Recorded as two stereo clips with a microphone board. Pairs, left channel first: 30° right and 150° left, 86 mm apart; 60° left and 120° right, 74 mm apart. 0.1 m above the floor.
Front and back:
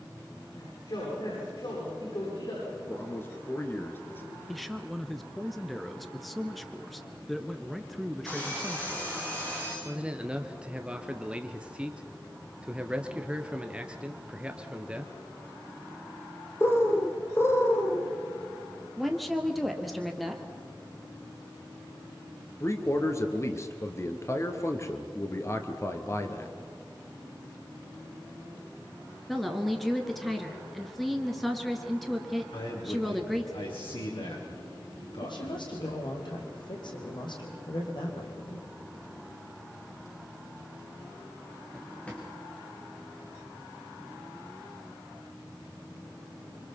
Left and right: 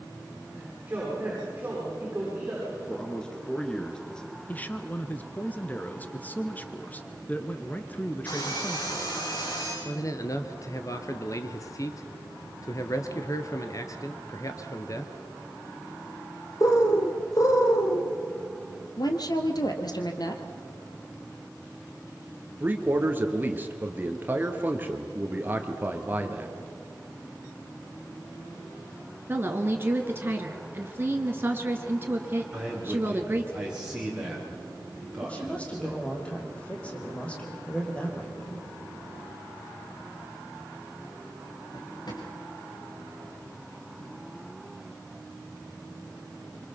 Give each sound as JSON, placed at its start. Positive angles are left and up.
{"t": 0.5, "sound": "a man speaking", "azimuth_deg": -55, "distance_m": 10.0}
{"t": 2.9, "sound": "a man speaking", "azimuth_deg": -5, "distance_m": 1.8}
{"t": 4.5, "sound": "a man speaking", "azimuth_deg": 60, "distance_m": 1.3}
{"t": 8.3, "sound": "sawing", "azimuth_deg": 40, "distance_m": 9.0}
{"t": 9.8, "sound": "a man speaking", "azimuth_deg": 75, "distance_m": 1.7}
{"t": 16.6, "sound": "a bird", "azimuth_deg": 25, "distance_m": 2.5}
{"t": 19.0, "sound": "a woman speaking", "azimuth_deg": 60, "distance_m": 2.5}
{"t": 22.6, "sound": "a man speaking", "azimuth_deg": -70, "distance_m": 2.0}
{"t": 29.3, "sound": "a woman speaking", "azimuth_deg": -120, "distance_m": 1.8}
{"t": 32.5, "sound": "a man speaking", "azimuth_deg": -40, "distance_m": 7.5}
{"t": 35.2, "sound": "a woman speaking", "azimuth_deg": -10, "distance_m": 5.0}
{"t": 41.7, "sound": "a drawer", "azimuth_deg": 45, "distance_m": 5.5}